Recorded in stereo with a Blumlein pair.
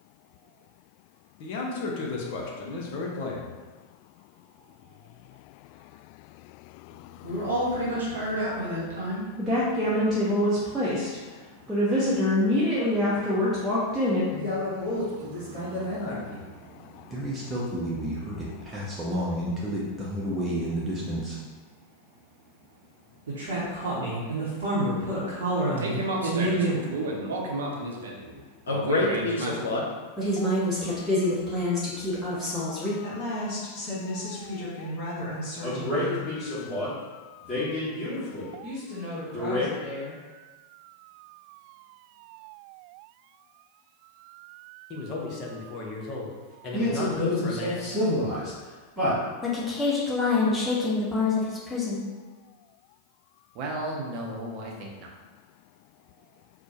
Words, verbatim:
The answer to this question is very plain. We were all pretty much tired out by that time. The backgammon table was placed, but a visitor immediately afterwards walked in and... We are opposed to this kind of anarchy. Very stealthily we heard it pass along until it died away in the distance. The trap caught me, and the farmer put a collar on me. Take him upstairs and walk him out to his bed. A great piece of blood. But his mind was kept busy with plans to keep out of Saul's reach. At last, said Missus Peterkin, rather uncertain. A great piece of blood. They did beautifully. Used to know the crowds there. He was only seventy-four years old, and it was not good for man. Civilized, but like a caged lion shaking the bars of his prison. Well, no, I think not.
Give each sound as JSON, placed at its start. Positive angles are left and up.
{"t": 1.4, "sound": "a man speaking", "azimuth_deg": 45, "distance_m": 0.7}
{"t": 7.2, "sound": "a man speaking", "azimuth_deg": -65, "distance_m": 1.0}
{"t": 9.4, "sound": "a woman speaking", "azimuth_deg": -10, "distance_m": 0.7}
{"t": 14.3, "sound": "a man speaking", "azimuth_deg": 35, "distance_m": 1.6}
{"t": 17.1, "sound": "a man speaking", "azimuth_deg": -15, "distance_m": 0.6}
{"t": 23.3, "sound": "a man speaking", "azimuth_deg": -60, "distance_m": 0.7}
{"t": 25.8, "sound": "a man speaking", "azimuth_deg": -60, "distance_m": 0.6}
{"t": 28.7, "sound": "a man speaking", "azimuth_deg": 65, "distance_m": 0.7}
{"t": 30.2, "sound": "a woman speaking", "azimuth_deg": -10, "distance_m": 1.9}
{"t": 33.0, "sound": "a woman speaking", "azimuth_deg": 35, "distance_m": 1.9}
{"t": 35.6, "sound": "a man speaking", "azimuth_deg": 15, "distance_m": 1.9}
{"t": 38.6, "sound": "a woman speaking", "azimuth_deg": 35, "distance_m": 1.4}
{"t": 44.9, "sound": "a man speaking", "azimuth_deg": 35, "distance_m": 0.8}
{"t": 46.7, "sound": "a man speaking", "azimuth_deg": -5, "distance_m": 1.9}
{"t": 49.4, "sound": "a woman speaking", "azimuth_deg": 5, "distance_m": 1.0}
{"t": 53.5, "sound": "a man speaking", "azimuth_deg": -40, "distance_m": 0.6}